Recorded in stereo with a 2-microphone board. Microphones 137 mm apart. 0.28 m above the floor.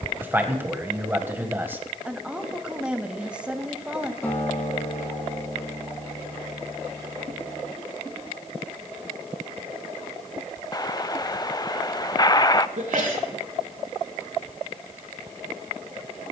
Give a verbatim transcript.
A frightened porter interrupted her thus. An awful calamity has suddenly fallen.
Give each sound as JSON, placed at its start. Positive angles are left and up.
{"t": 0.2, "sound": "a man speaking", "side_deg": -15, "distance_m": 1.8}
{"t": 2.0, "sound": "a woman speaking", "side_deg": -10, "distance_m": 1.3}
{"t": 4.2, "sound": "a guitar", "side_deg": 15, "distance_m": 6.5}
{"t": 10.7, "sound": "an explosion", "side_deg": 30, "distance_m": 0.5}
{"t": 12.8, "sound": "a sneeze", "side_deg": -75, "distance_m": 4.0}